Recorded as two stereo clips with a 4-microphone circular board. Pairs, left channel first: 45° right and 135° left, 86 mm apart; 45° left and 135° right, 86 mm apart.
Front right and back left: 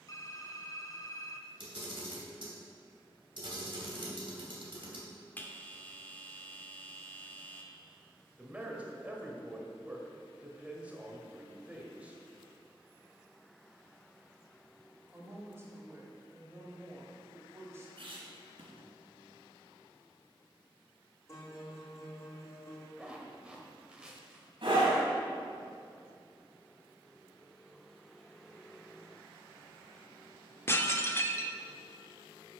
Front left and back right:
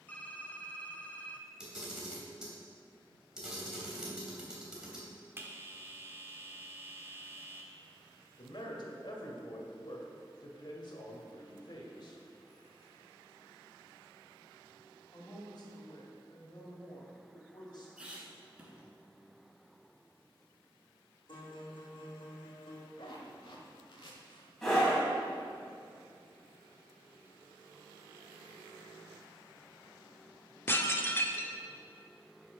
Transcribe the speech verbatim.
The merit of every poet's work depends on three things. A moment's away, and no more. It works.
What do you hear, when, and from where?
0.1 s typing on a keyboard: 20° right, 0.7 m
1.6 s a camera shutter: 145° left, 2.5 m
5.4 s a bell: 95° right, 1.1 m
8.4 s a man speaking: 60° left, 1.7 m
15.1 s a woman speaking: 75° left, 2.5 m
18.0 s a squeak: 145° left, 1.9 m
21.3 s a guitar: 10° left, 4 m
23.0 s a zipper: 55° left, 1.5 m
24.6 s a scream: 130° left, 4 m
30.7 s dishes clattering: 5° right, 0.6 m